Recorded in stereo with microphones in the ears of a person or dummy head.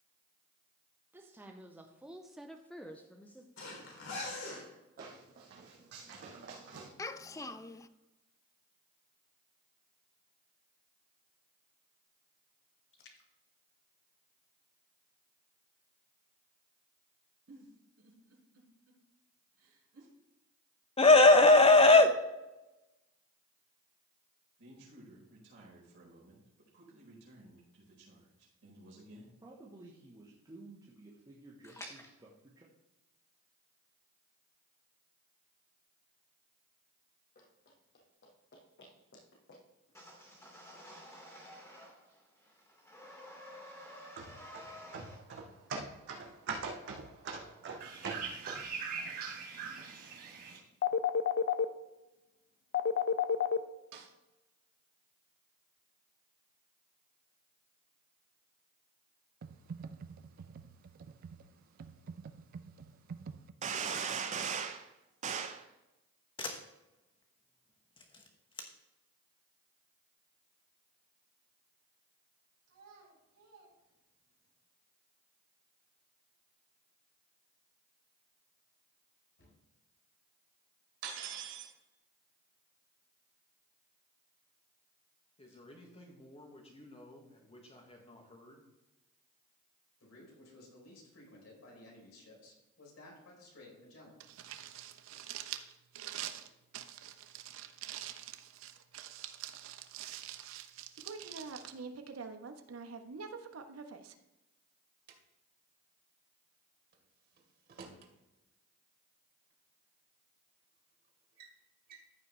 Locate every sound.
1.1 s a woman speaking: 10° right (ahead or behind), 1.3 m; by 3.5 s 10° left (ahead or behind), 0.8 m
3.6 s a zipper: 65° left (ahead or behind), 3.5 m
5.0 s footsteps: 45° right (ahead or behind), 3 m; by 6.9 s 65° right (ahead or behind), 4 m
7.0 s a child speaking: 20° left (ahead or behind), 0.6 m
12.9 s a splash: 55° left (ahead or behind), 1.2 m
17.5 s a giggle: 80° right, 4 m
21.0 s a scream: 30° left (ahead or behind), 0.8 m
24.6 s a man speaking: 60° right (ahead or behind), 4.5 m
29.4 s a man speaking: 20° right (ahead or behind), 1.1 m
31.6 s a splash: 15° left (ahead or behind), 1.0 m
37.4 s running footsteps: 50° left (ahead or behind), 2.5 m; by 40.8 s 80° left, 7 m
40.0 s sawing: 15° left (ahead or behind), 2.5 m
44.2 s running footsteps: 60° right (ahead or behind), 3.5 m; by 48.7 s 50° right (ahead or behind), 2.5 m
47.8 s a bird: 50° right (ahead or behind), 2.0 m
50.8 s a phone ringing: 55° left (ahead or behind), 0.5 m
53.9 s a snare drum: 60° right (ahead or behind), 2.5 m
59.4 s typing on a keyboard: 50° right (ahead or behind), 0.6 m
63.6 s a gunshot: 40° right (ahead or behind), 0.7 m
66.4 s a camera shutter: 25° left (ahead or behind), 0.9 m
72.7 s a child speaking: 80° right, 4.5 m
79.4 s a cupboard door: 70° left (ahead or behind), 5.5 m
81.0 s cutlery clinking: 65° right (ahead or behind), 2.5 m
85.4 s a man speaking: 25° left (ahead or behind), 1.6 m
90.0 s a man speaking: 80° left, 5 m
94.2 s crumpling: 80° right, 0.8 m
101.0 s a woman speaking: 80° right, 1.1 m
105.1 s a drawer: 50° right (ahead or behind), 2 m